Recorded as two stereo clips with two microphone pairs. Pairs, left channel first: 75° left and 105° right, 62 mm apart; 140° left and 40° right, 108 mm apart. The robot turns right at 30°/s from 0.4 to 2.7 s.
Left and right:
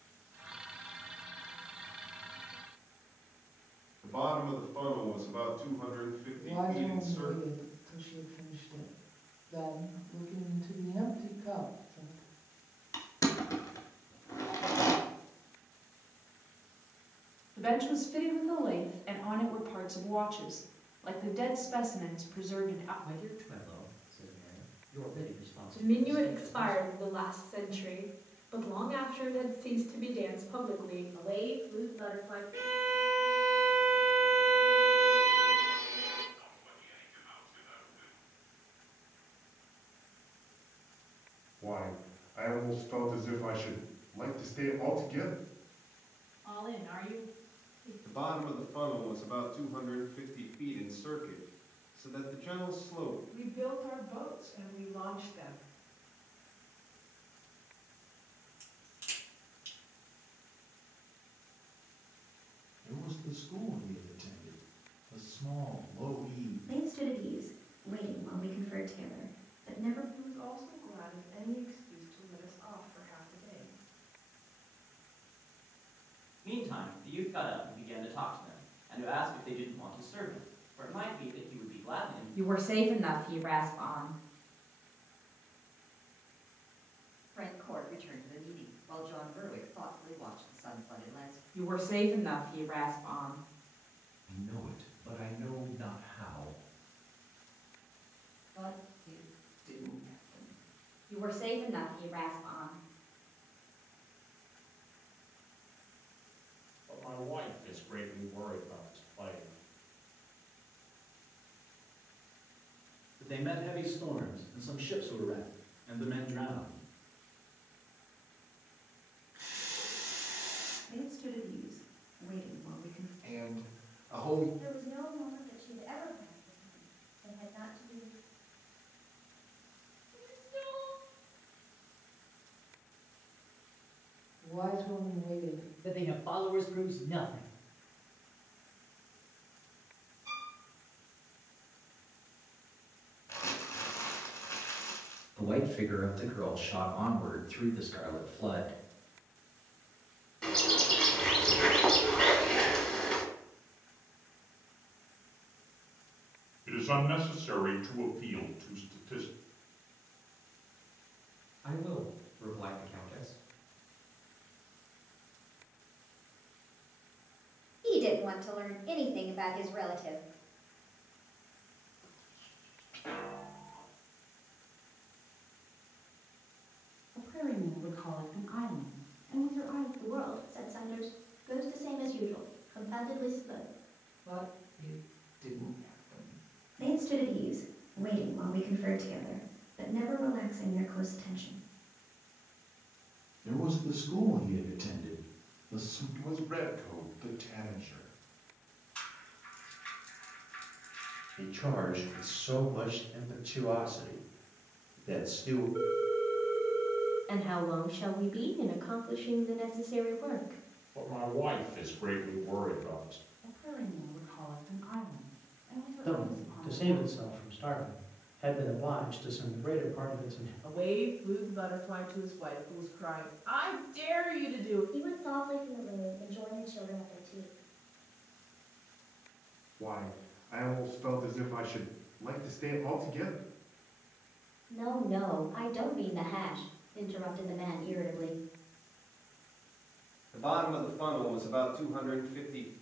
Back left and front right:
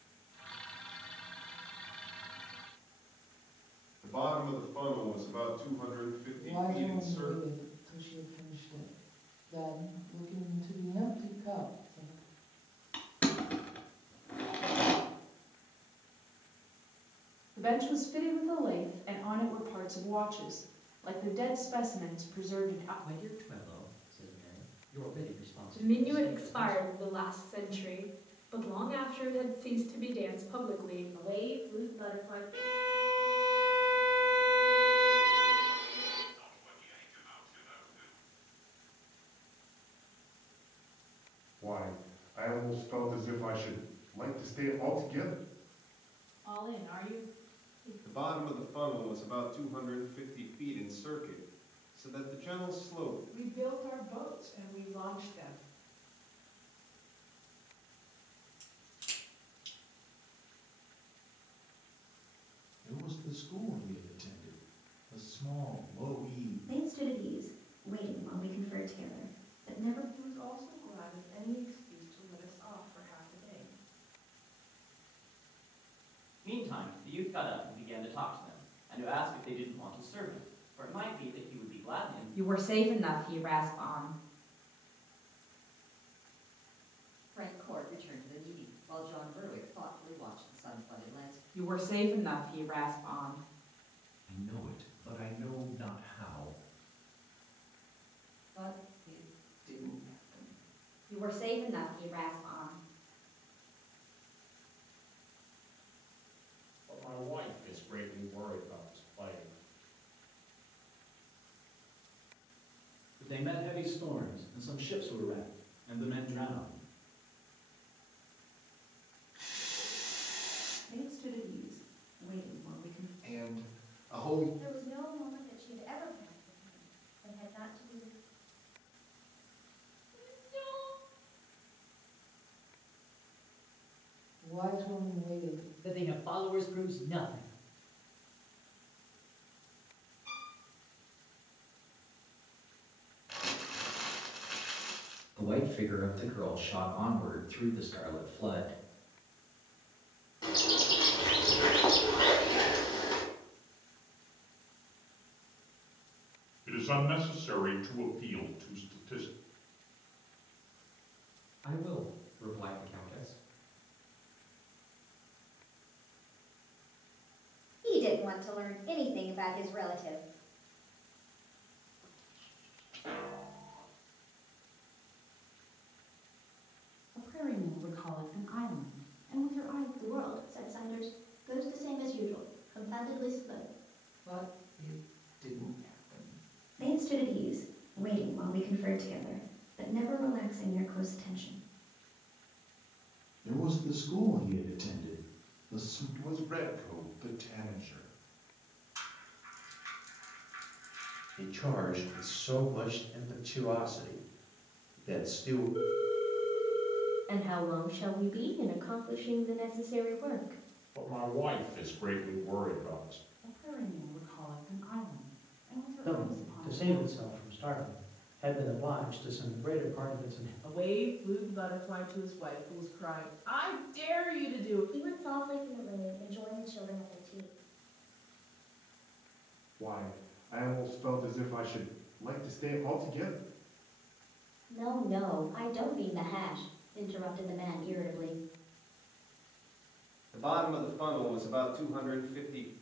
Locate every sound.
4.0 s a man speaking: 100° right, 1.8 m
6.4 s a woman speaking: 50° right, 1.8 m
12.9 s crushing: 65° left, 0.6 m
17.6 s a woman speaking: 20° right, 1.1 m
23.0 s a man speaking: 160° right, 1.5 m
25.8 s a woman speaking: 130° right, 1.0 m
31.1 s a woman speaking: 40° right, 1.7 m
32.5 s a violin: 85° right, 0.7 m
36.3 s whispering: 130° right, 1.1 m
41.6 s a man speaking: straight ahead, 1.3 m
46.4 s a woman speaking: 35° right, 1.8 m
48.0 s a man speaking: 45° left, 0.9 m
53.3 s a woman speaking: 70° right, 1.7 m
58.6 s a crack: 70° right, 1.6 m
62.8 s a man speaking: 135° right, 1.0 m
66.7 s a woman speaking: 40° right, 1.9 m
70.1 s a woman speaking: 90° right, 1.2 m
76.4 s a man speaking: 40° right, 1.3 m
82.3 s a woman speaking: 120° right, 1.3 m
87.3 s a woman speaking: 40° right, 1.6 m
91.5 s a woman speaking: 75° right, 2.0 m
94.3 s a man speaking: 145° right, 1.9 m
98.5 s a woman speaking: 5° right, 1.3 m
101.1 s a woman speaking: 55° right, 1.7 m
106.9 s a man speaking: 10° right, 1.4 m
113.2 s a man speaking: 40° right, 1.7 m
119.3 s a running tap: 120° right, 1.6 m
120.9 s a woman speaking: 10° right, 1.3 m
123.2 s a man speaking: 120° right, 1.7 m
124.6 s a woman speaking: 130° right, 1.8 m
130.1 s crying: 135° right, 1.0 m
134.4 s a woman speaking: 15° left, 1.6 m
135.8 s a man speaking: 75° left, 0.9 m
140.2 s a violin: 100° right, 1.0 m
143.3 s crumpling: 45° left, 0.6 m
145.4 s a man speaking: 20° right, 1.5 m
150.4 s a bird: 150° left, 0.8 m
156.7 s a man speaking: 130° right, 1.0 m
161.6 s a man speaking: 175° left, 1.6 m
167.8 s a woman speaking: 170° right, 0.9 m
172.0 s footsteps: 60° left, 0.6 m; by 173.9 s 5° right, 1.5 m
177.2 s a woman speaking: 80° left, 0.9 m
180.0 s a woman speaking: 85° right, 1.6 m
184.2 s a woman speaking: 130° right, 2.0 m
186.8 s a woman speaking: 110° right, 1.4 m
193.4 s a man speaking: 70° right, 2.0 m
196.2 s a man speaking: 65° right, 1.1 m
198.9 s a rattle: 10° left, 0.7 m
201.4 s a man speaking: 135° right, 1.1 m
205.8 s a ringtone: 55° right, 1.2 m
207.3 s a woman speaking: 20° right, 1.0 m
210.9 s a man speaking: 150° right, 1.4 m
213.4 s a woman speaking: 120° right, 1.2 m
216.0 s a man speaking: straight ahead, 1.0 m
220.6 s a woman speaking: 150° right, 1.6 m
224.9 s a woman speaking: 75° left, 1.0 m
229.8 s a man speaking: 55° right, 1.9 m
234.7 s a woman speaking: 20° left, 1.3 m
240.3 s a man speaking: 10° left, 1.3 m